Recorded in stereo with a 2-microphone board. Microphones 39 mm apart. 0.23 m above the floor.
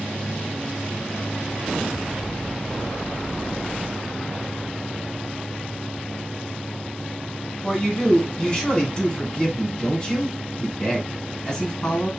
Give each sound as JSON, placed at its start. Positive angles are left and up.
{"t": 7.6, "sound": "a man speaking", "side_deg": 25, "distance_m": 1.5}